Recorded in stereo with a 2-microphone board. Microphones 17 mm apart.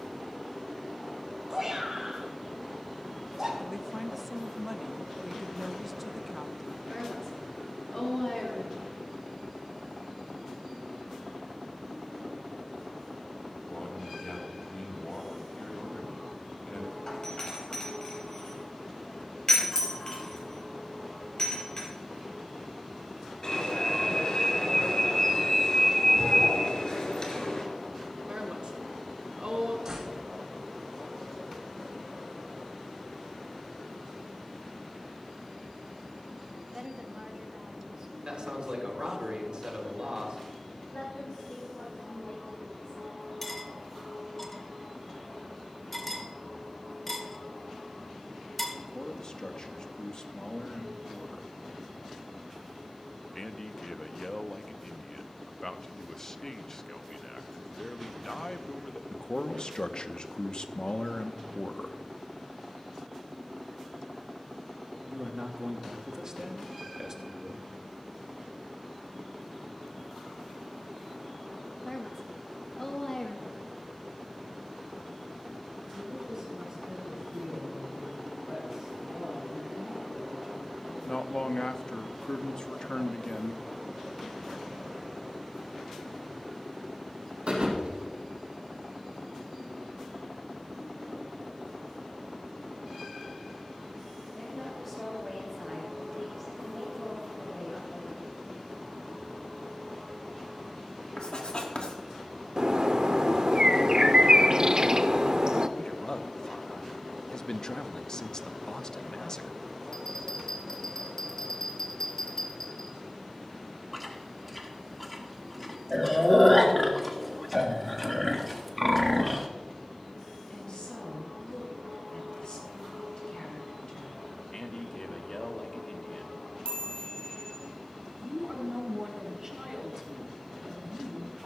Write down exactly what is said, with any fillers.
They find a sum of money they give notice to the captain. Oh, I That sounds like a robbery instead of a loss. Four of the structures grew smaller and poorer. Andy gave a yell like an Indian, about to do a stage scalping act, barely dived over the... The coral structures grew smaller and poorer. You are not going back with us then? asked the boy. Oh, I remember. Not long after, Prudence returned again. Traveling since the Boston Massacre. And so, look at this character. Andy gave a yell like an Indian. You are no more than a child to me.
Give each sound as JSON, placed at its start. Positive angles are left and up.
{"t": 1.5, "sound": "a shout", "side_deg": -10, "distance_m": 3.5}
{"t": 3.6, "sound": "a woman speaking", "side_deg": -10, "distance_m": 0.7}
{"t": 6.9, "sound": "a woman speaking", "side_deg": 25, "distance_m": 1.6}
{"t": 13.5, "sound": "a man speaking", "side_deg": 45, "distance_m": 3.0}
{"t": 17.1, "sound": "a doorbell", "side_deg": 30, "distance_m": 4.5}
{"t": 23.4, "sound": "an alarm", "side_deg": 50, "distance_m": 3.5}
{"t": 28.3, "sound": "a woman speaking", "side_deg": -80, "distance_m": 3.0}
{"t": 29.9, "sound": "a door slam", "side_deg": -25, "distance_m": 3.5}
{"t": 36.7, "sound": "a woman speaking", "side_deg": -35, "distance_m": 1.5}
{"t": 38.2, "sound": "a man speaking", "side_deg": -55, "distance_m": 3.0}
{"t": 40.9, "sound": "a woman speaking", "side_deg": 65, "distance_m": 5.5}
{"t": 43.4, "sound": "cutlery clinking", "side_deg": 15, "distance_m": 1.3}
{"t": 48.8, "sound": "a man speaking", "side_deg": 45, "distance_m": 1.0}
{"t": 53.4, "sound": "a man speaking", "side_deg": 25, "distance_m": 0.6}
{"t": 59.1, "sound": "a man speaking", "side_deg": 50, "distance_m": 0.7}
{"t": 65.1, "sound": "a man speaking", "side_deg": -35, "distance_m": 1.2}
{"t": 71.8, "sound": "a woman speaking", "side_deg": 20, "distance_m": 0.9}
{"t": 75.9, "sound": "a man speaking", "side_deg": -15, "distance_m": 5.5}
{"t": 81.0, "sound": "a man speaking", "side_deg": 45, "distance_m": 0.7}
{"t": 87.5, "sound": "a thud", "side_deg": -60, "distance_m": 4.0}
{"t": 94.3, "sound": "a woman speaking", "side_deg": -5, "distance_m": 3.5}
{"t": 101.2, "sound": "writing", "side_deg": 65, "distance_m": 2.0}
{"t": 102.6, "sound": "a bird", "side_deg": -50, "distance_m": 0.6}
{"t": 105.8, "sound": "a man speaking", "side_deg": 35, "distance_m": 0.5}
{"t": 109.9, "sound": "a bell", "side_deg": 40, "distance_m": 1.5}
{"t": 113.9, "sound": "chewing", "side_deg": -5, "distance_m": 1.5}
{"t": 120.5, "sound": "a woman speaking", "side_deg": 45, "distance_m": 5.0}
{"t": 124.5, "sound": "a man speaking", "side_deg": 40, "distance_m": 1.2}
{"t": 126.7, "sound": "a chime", "side_deg": 75, "distance_m": 5.0}
{"t": 128.2, "sound": "a woman speaking", "side_deg": -35, "distance_m": 3.0}